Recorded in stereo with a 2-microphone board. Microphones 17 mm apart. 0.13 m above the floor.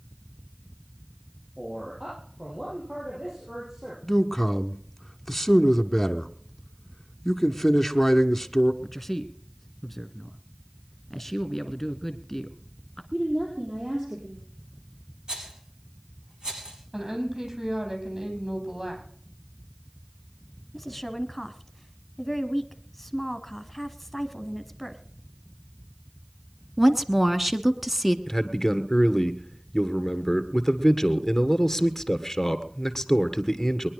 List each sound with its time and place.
1.6 s a man speaking: 30° right (ahead or behind), 9.5 m
4.0 s a man speaking: 10° left (ahead or behind), 1.0 m
8.8 s a man speaking: 15° left (ahead or behind), 1.6 m
13.1 s a woman speaking: 55° right (ahead or behind), 4 m
15.3 s a rattle: 60° right (ahead or behind), 8 m
16.9 s a woman speaking: 35° right (ahead or behind), 6 m
20.7 s a woman speaking: 10° left (ahead or behind), 1.4 m
26.8 s a woman speaking: 10° right (ahead or behind), 1.0 m
28.3 s a man speaking: 20° left (ahead or behind), 1.6 m